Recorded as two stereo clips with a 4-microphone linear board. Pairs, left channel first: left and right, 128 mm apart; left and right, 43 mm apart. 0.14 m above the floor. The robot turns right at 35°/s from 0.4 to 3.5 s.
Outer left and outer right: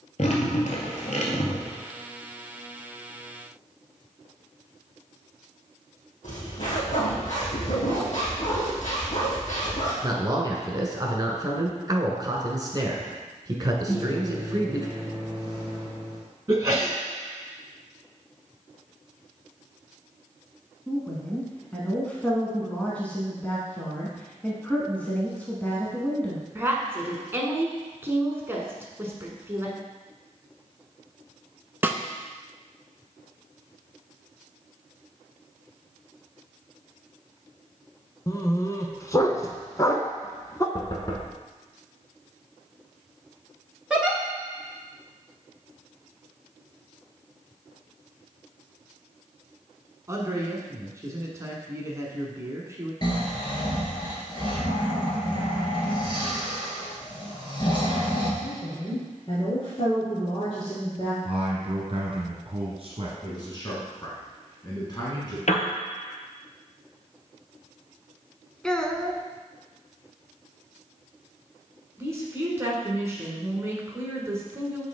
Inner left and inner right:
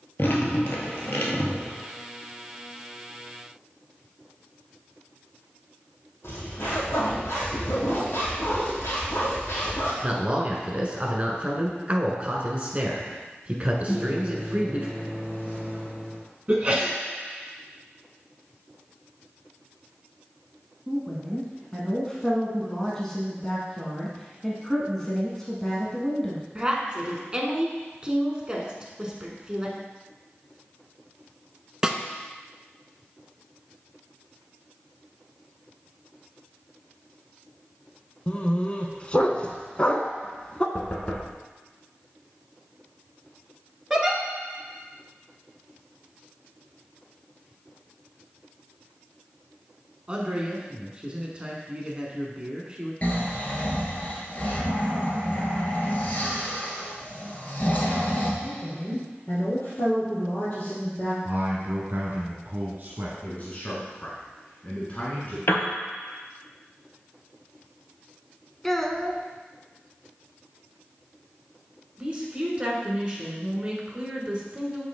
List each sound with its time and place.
0.2 s dripping: 75° left, 1.4 m; by 1.7 s 120° left, 1.4 m
6.2 s a zipper: 70° left (ahead or behind), 3 m
10.0 s a man speaking: 30° right (ahead or behind), 1.3 m
13.9 s a microwave: 35° left (ahead or behind), 2.5 m
16.5 s a sneeze: 25° right (ahead or behind), 1.6 m
20.9 s a woman speaking: 10° left (ahead or behind), 1.3 m
26.6 s a woman speaking: 20° right (ahead or behind), 1.3 m
31.8 s a snare drum: 15° right (ahead or behind), 0.5 m
38.3 s a dog barking: 25° left (ahead or behind), 0.6 m
40.8 s knocking: 35° left (ahead or behind), 1.1 m
43.9 s a giggle: 5° right (ahead or behind), 1.5 m
50.1 s a man speaking: 25° right (ahead or behind), 1.1 m
53.0 s snoring: 35° left (ahead or behind), 1.6 m
58.4 s a woman speaking: 40° left (ahead or behind), 2.5 m
61.2 s a man speaking: 40° right (ahead or behind), 1.5 m
63.2 s a man speaking: 35° left (ahead or behind), 1.6 m
65.5 s a piano: 65° left (ahead or behind), 1.2 m
68.6 s a child speaking: 5° left (ahead or behind), 0.7 m
72.0 s a woman speaking: 20° right (ahead or behind), 1.6 m